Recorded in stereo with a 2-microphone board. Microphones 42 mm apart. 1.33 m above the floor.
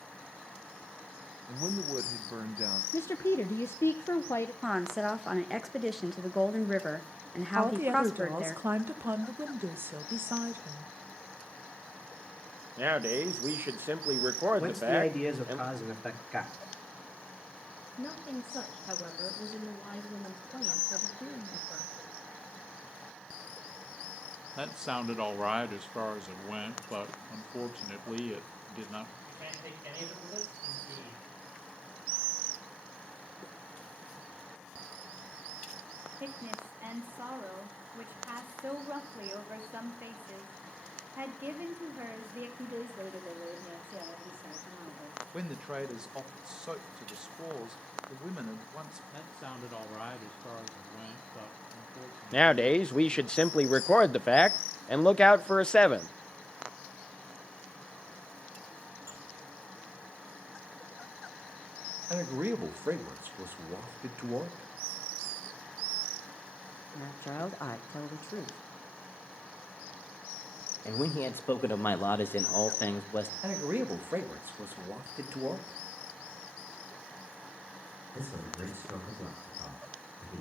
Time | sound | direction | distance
1.5 | a man speaking | 60° right (ahead or behind) | 1.1 m
2.9 | a woman speaking | 80° left | 0.8 m
4.6 | a woman speaking | centre (ahead or behind) | 1.6 m
7.5 | a woman speaking | 60° right (ahead or behind) | 1.3 m
12.8 | a man speaking | 60° right (ahead or behind) | 1.2 m
14.6 | a man speaking | 5° right (ahead or behind) | 3.5 m
18.0 | a woman speaking | 25° left (ahead or behind) | 2.5 m
24.6 | a man speaking | 10° right (ahead or behind) | 1.2 m
29.2 | a man speaking | 80° right | 8.5 m
36.2 | a woman speaking | 50° right (ahead or behind) | 3 m
42.6 | a woman speaking | 45° right (ahead or behind) | 2.5 m
45.3 | a man speaking | 15° right (ahead or behind) | 1.6 m
49.1 | a man speaking | 20° left (ahead or behind) | 1.3 m
52.3 | a man speaking | 25° left (ahead or behind) | 0.5 m
59.1 | dishes clattering | 85° right | 4 m
62.1 | a man speaking | 50° right (ahead or behind) | 1.9 m
66.9 | a woman speaking | 75° left (ahead or behind) | 1.2 m
70.8 | a man speaking | 65° left (ahead or behind) | 1.4 m
73.4 | a man speaking | 60° right (ahead or behind) | 2 m
78.1 | a man speaking | 65° right (ahead or behind) | 7.5 m